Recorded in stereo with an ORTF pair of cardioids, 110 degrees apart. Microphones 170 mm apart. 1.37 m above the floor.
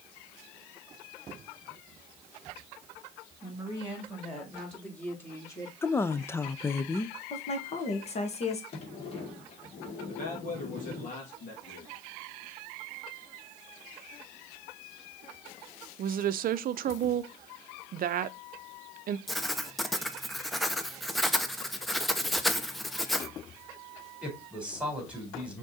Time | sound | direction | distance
3.4 | a woman speaking | 15° right | 3 m
5.8 | a woman speaking | 15° left | 0.5 m
7.3 | a woman speaking | 40° left | 2.0 m
8.7 | a sliding door | 35° left | 2 m
10.1 | a man speaking | 50° left | 2.5 m
16.0 | a woman speaking | 55° right | 0.6 m
19.3 | writing | straight ahead | 0.7 m
24.2 | a man speaking | 5° right | 3.5 m